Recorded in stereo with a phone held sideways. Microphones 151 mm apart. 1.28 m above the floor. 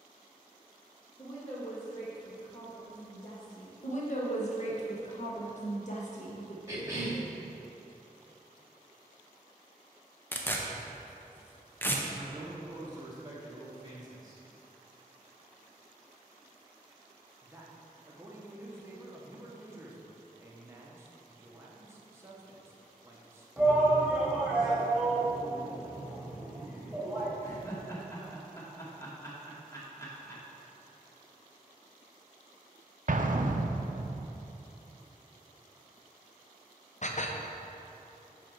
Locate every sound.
1.2 s a woman speaking: 35° left (ahead or behind), 1.3 m
3.8 s a woman speaking: 50° left (ahead or behind), 1.1 m
6.7 s a cough: 20° right (ahead or behind), 2 m
10.3 s tearing paper: 15° left (ahead or behind), 0.7 m
12.2 s a man speaking: 25° right (ahead or behind), 2 m
17.4 s a man speaking: 15° right (ahead or behind), 1.1 m
23.6 s a shout: 5° right (ahead or behind), 2.0 m
27.4 s laughter: 20° left (ahead or behind), 2 m
33.1 s an explosion: 60° right (ahead or behind), 0.5 m
37.0 s dishes clattering: 50° left (ahead or behind), 0.5 m